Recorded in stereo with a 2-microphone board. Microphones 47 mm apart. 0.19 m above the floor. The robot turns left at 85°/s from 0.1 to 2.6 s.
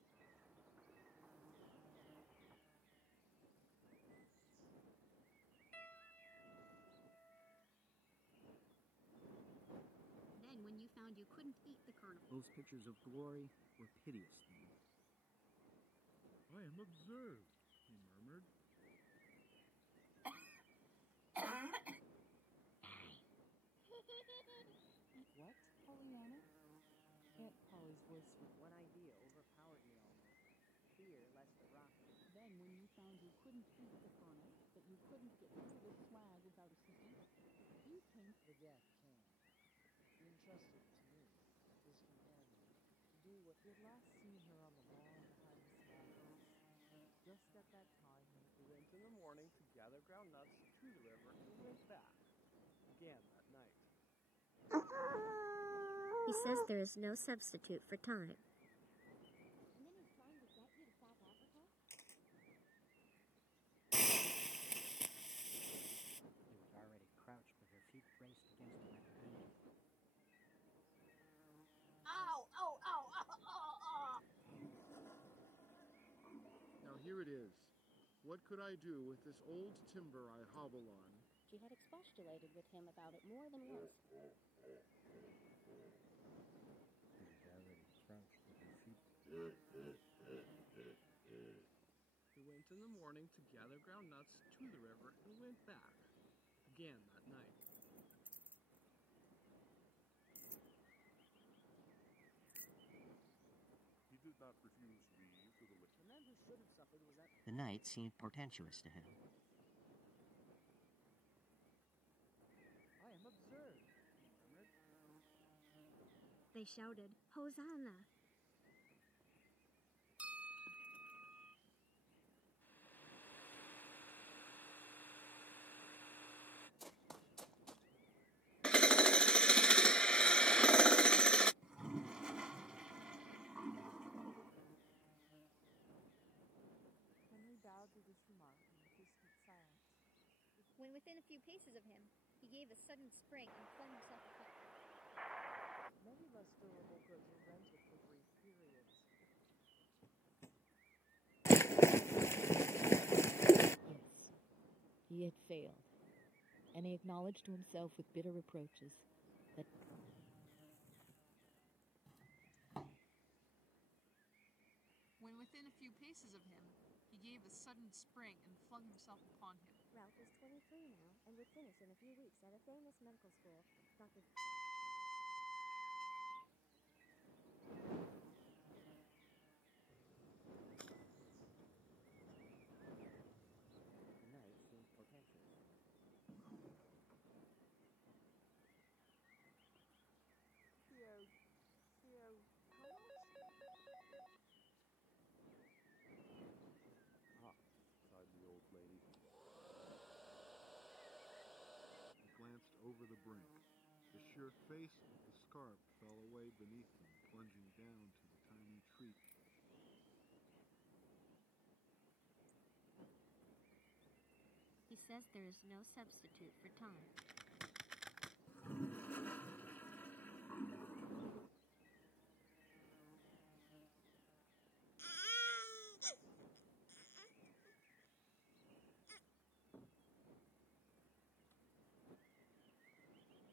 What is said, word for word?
Then, when you found you couldn't eat the kernel. Those pictures of glory were piteous to me. I am observed, he murmured. What, Pollyanna? Aunt Polly's voice. One idea overpowered me almost. Fear lest the rocket. Then, when you found you couldn't eat the kernel, that you couldn't get into the swag without assistance, you came. The death came. He entrusted to me, his companion, to do what he had last seen her on the lawn behind the smiles. Just at that time, we went in the morning to gather groundnuts to the river and went back. Again that night. He says there is no substitute for time. And then he's trying to get you to South Africa? He was already crouched with her feet braced against him at the knee. Ow! Oh, oh, oh, oh, oh! Now here it is. What could I do with this old timber I hobble on? She had expostulated with him about it more than once. He was already crouched with her feet. We went in the morning to gather groundnuts to the river and went back. Again that night. He did not refuse leave for the liquor. The man who should have suffered was that. The night seemed portentous to him. I am observed, he murmured. They shouted, Hosanna! To this remark in distant silence. When within a few paces of him, he gave a sudden spring and flung himself apart. Many less durable goods were rented for brief periods. Yes, he had failed, and he acknowledged to himself with bitter reproaches that when within a few paces of him, he gave a sudden spring and flung himself upon him. Ralph is twenty-three now and would finish in a few weeks at a famous medical school. Doctor The night seemed portentous. Theo, Theo, the old lady. He glanced over the brink. The sheer face of the scarp fell away beneath him, plunging down to the tiny tree. He says there is no substitute for time.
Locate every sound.
5.7 s a piano: 30° left (ahead or behind)
10.4 s a woman speaking: 5° right (ahead or behind)
12.3 s a man speaking: 45° right (ahead or behind)
16.5 s a man speaking: 40° left (ahead or behind)
20.2 s a cough: 35° right (ahead or behind)
22.8 s a child speaking: 35° left (ahead or behind)
25.3 s a woman speaking: 70° left (ahead or behind)
28.6 s a man speaking: 20° left (ahead or behind)
32.3 s a woman speaking: 30° right (ahead or behind)
38.4 s a man speaking: 20° right (ahead or behind)
43.6 s a woman speaking: 70° left (ahead or behind)
48.6 s a man speaking: 65° left (ahead or behind)
54.7 s a scream: 75° right (ahead or behind)
56.3 s a woman speaking: 55° right (ahead or behind)
59.8 s a woman speaking: 25° left (ahead or behind)
61.9 s a camera shutter: 65° left (ahead or behind)
63.9 s a hiss: 5° right (ahead or behind)
66.5 s a man speaking: 10° left (ahead or behind)
72.0 s a shout: 20° right (ahead or behind)
74.3 s a toilet flushing: 60° left (ahead or behind)
76.8 s a man speaking: 5° right (ahead or behind)
81.5 s a woman speaking: 30° left (ahead or behind)
83.6 s laughter: 35° right (ahead or behind)
87.2 s a man speaking: 50° left (ahead or behind)
89.2 s laughter: 10° left (ahead or behind)
92.4 s a man speaking: 25° left (ahead or behind)
97.6 s keys jangling: 40° right (ahead or behind)
104.1 s a man speaking: 60° left (ahead or behind)
106.0 s a man speaking: 65° left (ahead or behind)
107.5 s a man speaking: 15° left (ahead or behind)
113.0 s a man speaking: 20° left (ahead or behind)
116.5 s a woman speaking: 20° left (ahead or behind)
120.2 s a bell: 25° right (ahead or behind)
122.6 s a hair dryer: 40° left (ahead or behind)
126.8 s running footsteps: 5° left (ahead or behind); by 127.9 s 15° left (ahead or behind)
128.6 s hammering: 20° left (ahead or behind)
131.6 s a toilet flushing: 20° right (ahead or behind)
137.3 s a woman speaking: 85° left
140.8 s a woman speaking: 35° right (ahead or behind)
143.5 s an explosion: 15° right (ahead or behind)
146.0 s a woman speaking: 20° left (ahead or behind)
150.0 s a drawer: 65° left (ahead or behind)
151.4 s a rattle: 85° left
153.9 s a woman speaking: 30° right (ahead or behind)
159.8 s an explosion: 75° left (ahead or behind)
162.1 s a doorbell: 5° left (ahead or behind)
165.2 s a woman speaking: centre (ahead or behind)
169.9 s a woman speaking: 65° left (ahead or behind)
174.4 s a trumpet: 5° left (ahead or behind)
179.9 s a splash: 25° left (ahead or behind)
184.2 s a man speaking: 35° left (ahead or behind)
186.3 s a drawer: 10° left (ahead or behind)
190.9 s a woman speaking: 60° left (ahead or behind)
192.7 s a phone ringing: 15° right (ahead or behind)
197.4 s a man speaking: 55° left (ahead or behind)
199.1 s a hair dryer: 5° right (ahead or behind)
202.2 s a man speaking: 30° left (ahead or behind)
209.2 s a dropped coin: 15° right (ahead or behind)
214.9 s a woman speaking: 35° right (ahead or behind)
217.2 s typing on a keyboard: 10° right (ahead or behind)
218.5 s a toilet flushing: 45° left (ahead or behind)
225.0 s a baby crying: 55° left (ahead or behind)
229.7 s a cupboard door: 45° left (ahead or behind)